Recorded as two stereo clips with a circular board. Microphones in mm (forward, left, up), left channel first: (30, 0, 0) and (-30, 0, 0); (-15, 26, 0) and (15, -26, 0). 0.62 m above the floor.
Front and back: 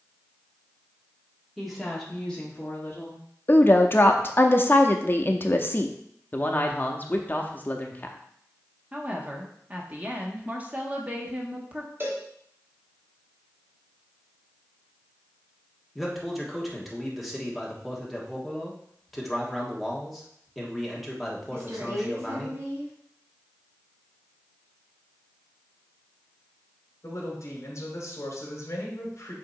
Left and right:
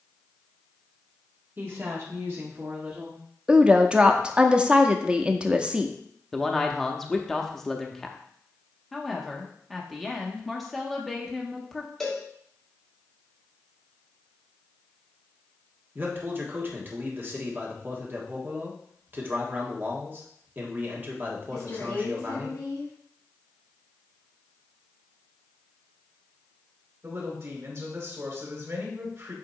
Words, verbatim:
He sat musing for a little. Udo dropped undecidedly into a seat. The one-eyed Hans whipped off his leathern cap. However, at the end, Marcella bade him a per... You have told your coachman to leave the city by the Porta del Popolo, to drive around the walls, and re-enter by the Porta San Giovanni? The little demons are the source of as many reprieves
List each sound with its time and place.
1.6 s a woman speaking: 95° right, 1.7 m; by 3.2 s 20° right, 1.4 m
3.5 s a woman speaking: 5° left, 0.7 m
6.3 s a man speaking: 40° left, 0.7 m
8.9 s a woman speaking: 145° right, 1.2 m
12.0 s a cowbell: 155° right, 1.5 m
15.9 s a man speaking: 90° right, 1.4 m
21.5 s a woman speaking: 130° left, 3.5 m
27.0 s a woman speaking: 25° right, 2 m